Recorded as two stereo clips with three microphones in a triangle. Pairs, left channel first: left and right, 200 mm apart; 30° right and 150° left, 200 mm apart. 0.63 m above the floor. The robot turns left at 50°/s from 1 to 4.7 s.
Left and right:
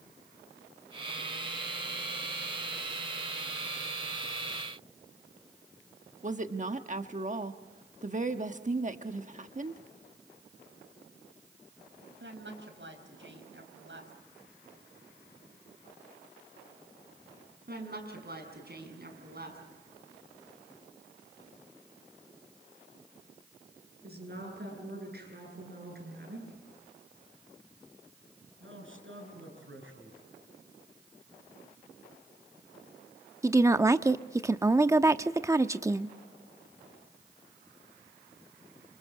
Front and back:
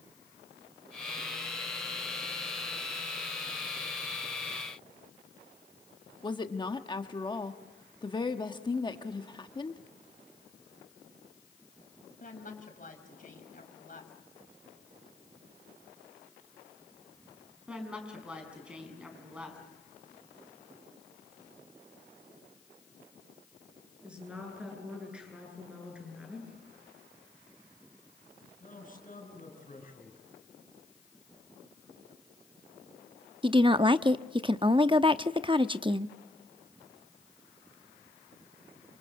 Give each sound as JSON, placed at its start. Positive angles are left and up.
{"t": 6.2, "sound": "a woman speaking", "azimuth_deg": -85, "distance_m": 1.1}
{"t": 12.2, "sound": "a woman speaking", "azimuth_deg": -75, "distance_m": 5.0}
{"t": 17.7, "sound": "a woman speaking", "azimuth_deg": -125, "distance_m": 6.0}
{"t": 24.0, "sound": "a woman speaking", "azimuth_deg": -125, "distance_m": 9.0}
{"t": 28.6, "sound": "a man speaking", "azimuth_deg": -80, "distance_m": 7.0}
{"t": 33.4, "sound": "a woman speaking", "azimuth_deg": -155, "distance_m": 0.7}